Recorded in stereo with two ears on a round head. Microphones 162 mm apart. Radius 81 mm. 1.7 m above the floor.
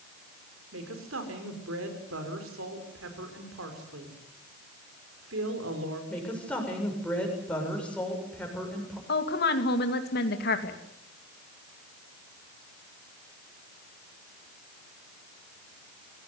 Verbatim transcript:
Make a stuffing of bread, butter, salt, pepper, and parsley. Fill a large... Make a stuffing of bread, butter, salt, pepper, and parsley. Oh, come on home and let's mend the carpet.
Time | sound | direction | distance
0.7 | a woman speaking | 85° right | 6 m
6.1 | a woman speaking | 5° left (ahead or behind) | 7 m
9.1 | a woman speaking | 60° left (ahead or behind) | 3 m